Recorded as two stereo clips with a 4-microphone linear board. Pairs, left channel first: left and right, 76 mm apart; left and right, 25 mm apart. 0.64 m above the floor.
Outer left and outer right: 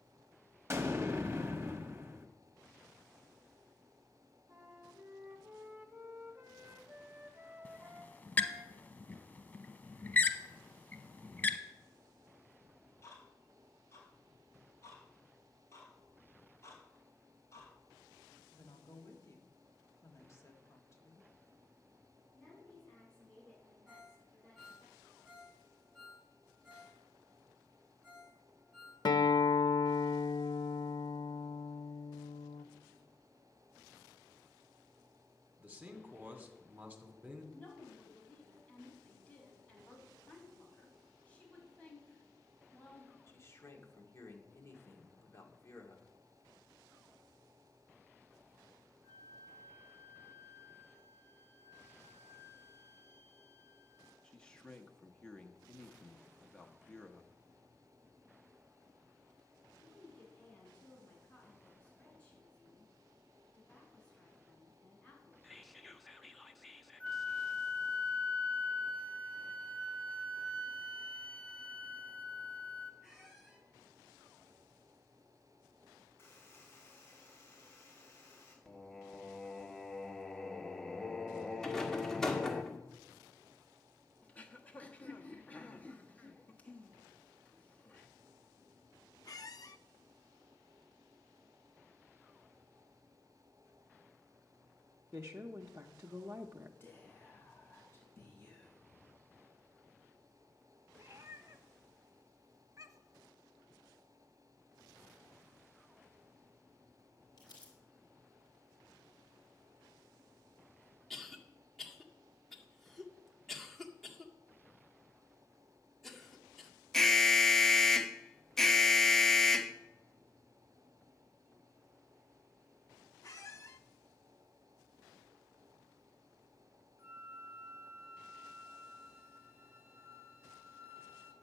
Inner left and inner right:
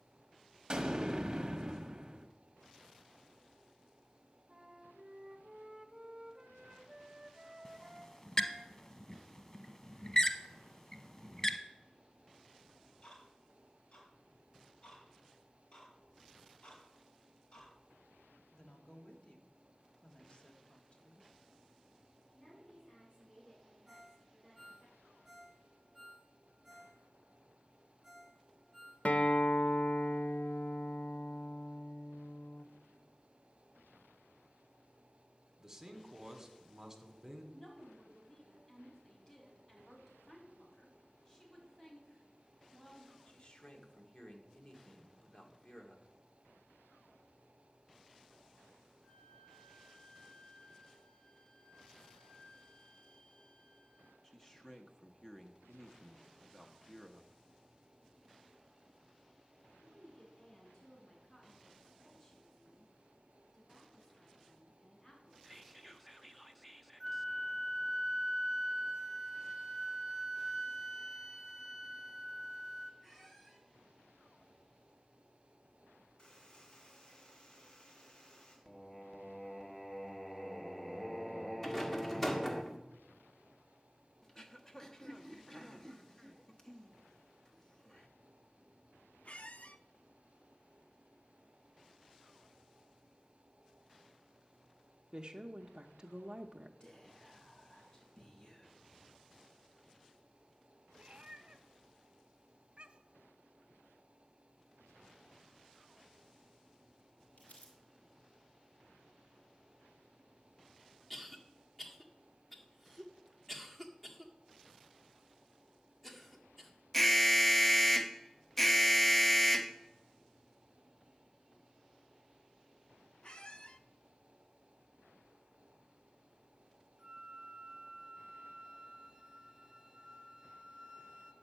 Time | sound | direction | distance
0.7 | an explosion | 35° right (ahead or behind) | 1.1 m
4.5 | a flute | 25° right (ahead or behind) | 1.1 m
7.7 | a squeak | 25° left (ahead or behind) | 0.8 m
12.6 | ticking | 35° left (ahead or behind) | 5 m
18.5 | a woman speaking | 45° left (ahead or behind) | 1.5 m
22.3 | a woman speaking | 15° left (ahead or behind) | 5 m
23.9 | a ringtone | 5° right (ahead or behind) | 6 m
29.1 | a guitar | 70° left (ahead or behind) | 0.6 m
35.6 | a man speaking | 20° right (ahead or behind) | 1.9 m
37.5 | a woman speaking | 20° left (ahead or behind) | 4.5 m
43.3 | a man speaking | 40° left (ahead or behind) | 1.7 m
49.0 | a flute | 35° left (ahead or behind) | 0.9 m
54.2 | a man speaking | 15° left (ahead or behind) | 0.7 m
59.8 | a woman speaking | 15° left (ahead or behind) | 7 m
65.4 | whispering | centre (ahead or behind) | 0.7 m
67.0 | a flute | 25° left (ahead or behind) | 1.0 m
73.0 | a squeak | 5° right (ahead or behind) | 6.5 m
76.2 | a buzzer | 30° left (ahead or behind) | 5 m
78.7 | singing | 5° left (ahead or behind) | 0.8 m
81.6 | a rattle | 5° left (ahead or behind) | 1.6 m
84.2 | throat clearing | 20° left (ahead or behind) | 1.0 m
89.2 | a squeak | 50° left (ahead or behind) | 0.5 m
95.1 | a woman speaking | 35° right (ahead or behind) | 0.6 m
96.8 | whispering | 30° left (ahead or behind) | 6 m
100.9 | a cat meowing | 50° right (ahead or behind) | 0.9 m
107.4 | crumpling | 75° left (ahead or behind) | 4.5 m
111.1 | a cough | 5° left (ahead or behind) | 1.9 m
116.9 | an alarm | 5° left (ahead or behind) | 0.7 m
123.2 | a squeak | 45° left (ahead or behind) | 0.6 m
127.0 | a flute | 30° right (ahead or behind) | 0.8 m